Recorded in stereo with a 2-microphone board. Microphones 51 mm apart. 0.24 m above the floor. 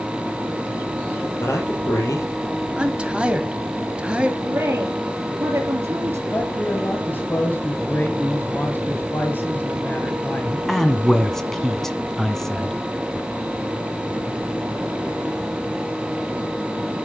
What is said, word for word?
But I could breathe. I'm tired. Tired. Great. Well, they continue to let you up exposed to breaking monster slices of mankind. And where's Pete? I said.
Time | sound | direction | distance
1.4 | a man speaking | 80° left | 5.5 m
2.8 | a man speaking | 20° right (ahead or behind) | 1.3 m
4.4 | a woman speaking | 45° right (ahead or behind) | 4 m
6.3 | a man speaking | 40° left (ahead or behind) | 2 m
10.7 | a man speaking | 5° left (ahead or behind) | 1.6 m